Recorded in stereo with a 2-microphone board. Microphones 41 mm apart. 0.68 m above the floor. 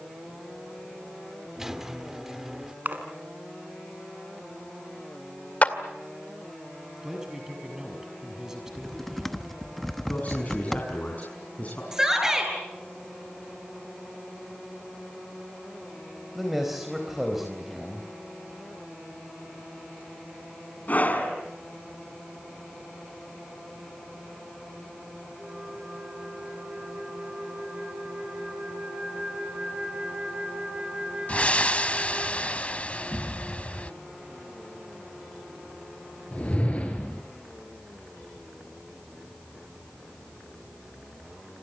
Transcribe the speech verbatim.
Fledgeby took a note from his experience. Twelve centuries afterwards, his father... Stop it! The mists were closing again.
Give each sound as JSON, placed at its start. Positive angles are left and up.
{"t": 1.6, "sound": "a squeak", "side_deg": -10, "distance_m": 1.0}
{"t": 2.9, "sound": "a splash", "side_deg": -45, "distance_m": 3.0}
{"t": 5.6, "sound": "a clap", "side_deg": 40, "distance_m": 2.0}
{"t": 7.0, "sound": "a man speaking", "side_deg": -10, "distance_m": 6.5}
{"t": 8.7, "sound": "typing on a keyboard", "side_deg": 5, "distance_m": 1.0}
{"t": 10.1, "sound": "a man speaking", "side_deg": 35, "distance_m": 6.0}
{"t": 11.9, "sound": "a shout", "side_deg": -15, "distance_m": 10.0}
{"t": 16.4, "sound": "a man speaking", "side_deg": -5, "distance_m": 4.0}
{"t": 20.9, "sound": "a scream", "side_deg": 40, "distance_m": 5.5}
{"t": 25.4, "sound": "a flute", "side_deg": -30, "distance_m": 6.0}
{"t": 31.3, "sound": "breathing", "side_deg": 35, "distance_m": 0.7}
{"t": 36.3, "sound": "a whoosh", "side_deg": 35, "distance_m": 4.0}